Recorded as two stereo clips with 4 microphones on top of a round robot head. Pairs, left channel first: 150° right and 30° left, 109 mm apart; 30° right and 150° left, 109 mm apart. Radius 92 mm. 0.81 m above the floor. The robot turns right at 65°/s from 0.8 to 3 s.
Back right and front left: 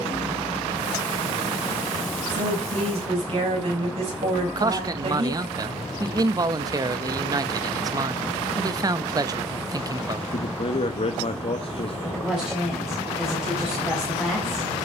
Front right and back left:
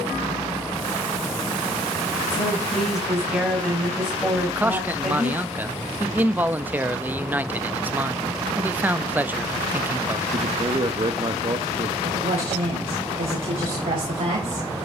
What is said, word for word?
Koshka and Marianka, he involuntarily united in his mind, and he found pleasure in thinking about it. Did you fully regret my thoughts? What's changed? Is it to discuss the facts?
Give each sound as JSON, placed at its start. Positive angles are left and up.
{"t": 2.3, "sound": "a woman speaking", "azimuth_deg": 20, "distance_m": 6.5}
{"t": 4.5, "sound": "a man speaking", "azimuth_deg": 80, "distance_m": 1.1}
{"t": 10.3, "sound": "a man speaking", "azimuth_deg": -170, "distance_m": 1.1}
{"t": 12.0, "sound": "a woman speaking", "azimuth_deg": 115, "distance_m": 4.5}